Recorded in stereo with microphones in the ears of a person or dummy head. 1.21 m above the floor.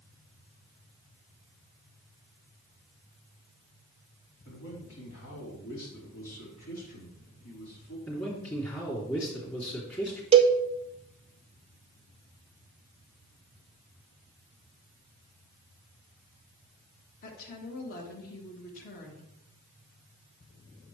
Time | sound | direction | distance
4.5 | a man speaking | 80° left | 3.5 m
8.1 | a man speaking | 15° left (ahead or behind) | 3 m
10.3 | a cowbell | 25° right (ahead or behind) | 0.7 m
17.2 | a woman speaking | 45° left (ahead or behind) | 1.5 m